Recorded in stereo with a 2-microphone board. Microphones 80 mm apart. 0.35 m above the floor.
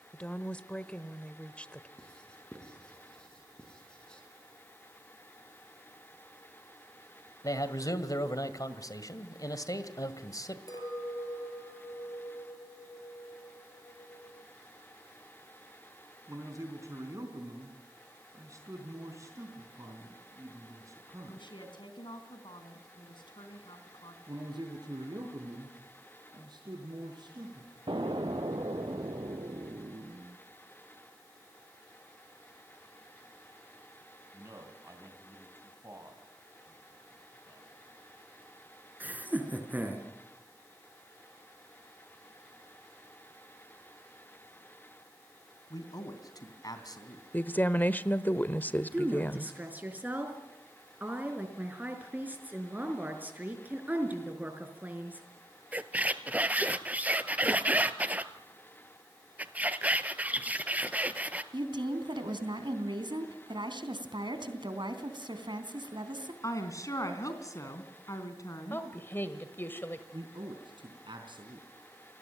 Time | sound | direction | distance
0.1 | a woman speaking | 15° left (ahead or behind) | 1.1 m
2.0 | writing | 10° left (ahead or behind) | 4.5 m
7.4 | a man speaking | 45° left (ahead or behind) | 1.9 m
10.7 | a clink | 50° left (ahead or behind) | 3.5 m
16.3 | a man speaking | 40° right (ahead or behind) | 4 m
21.3 | a woman speaking | 70° left (ahead or behind) | 3.5 m
24.3 | a man speaking | 60° right (ahead or behind) | 4.5 m
27.9 | an explosion | 80° right | 1.5 m
34.3 | a man speaking | 35° right (ahead or behind) | 3 m
39.0 | laughter | 20° right (ahead or behind) | 4.5 m
45.7 | a man speaking | 50° left (ahead or behind) | 3.5 m
47.3 | a woman speaking | 25° left (ahead or behind) | 0.8 m
48.9 | a woman speaking | 20° right (ahead or behind) | 4.5 m
55.7 | a squeak | 15° right (ahead or behind) | 1.0 m
61.5 | a woman speaking | 70° right (ahead or behind) | 3 m
66.4 | a woman speaking | 40° left (ahead or behind) | 3.5 m
68.7 | a woman speaking | 30° left (ahead or behind) | 1.3 m
70.1 | a man speaking | 75° right (ahead or behind) | 3 m